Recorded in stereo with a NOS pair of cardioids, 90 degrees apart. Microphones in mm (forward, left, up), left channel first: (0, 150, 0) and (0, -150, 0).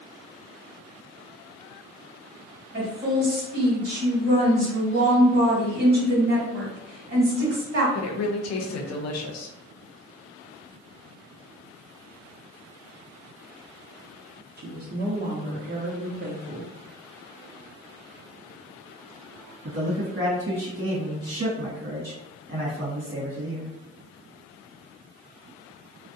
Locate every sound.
2.7 s a woman speaking: 40° right, 1.3 m
8.0 s a woman speaking: 55° left, 0.7 m
14.6 s a woman speaking: 30° right, 0.9 m
19.6 s a man speaking: 50° right, 1.5 m